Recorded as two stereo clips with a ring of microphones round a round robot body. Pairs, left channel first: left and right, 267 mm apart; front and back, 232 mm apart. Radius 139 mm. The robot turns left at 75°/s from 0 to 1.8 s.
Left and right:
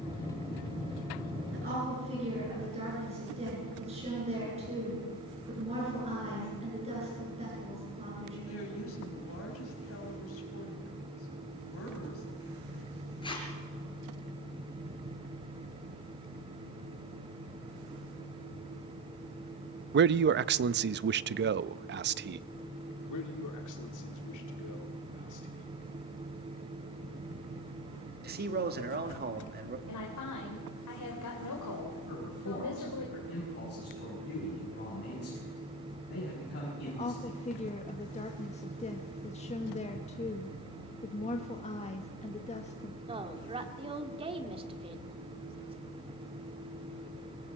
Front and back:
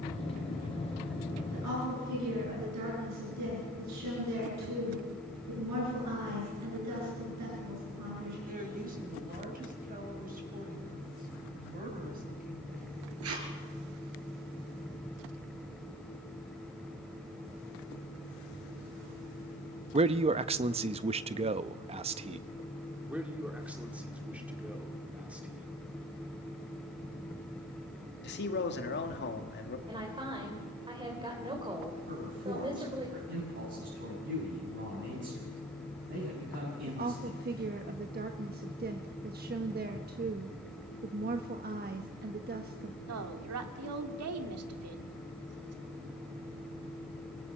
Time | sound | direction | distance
1.5 | a woman speaking | 135° right | 9.5 m
8.5 | a woman speaking | 130° left | 6.5 m
13.2 | tape being pulled | 165° left | 4.5 m
19.9 | a man speaking | 125° right | 0.5 m
23.1 | a man speaking | 95° left | 1.7 m
28.2 | a man speaking | 40° right | 1.7 m
29.9 | a woman speaking | 110° left | 3.5 m
32.1 | a man speaking | 145° left | 6.5 m
36.9 | a woman speaking | 150° left | 1.2 m
43.1 | a woman speaking | 160° right | 1.8 m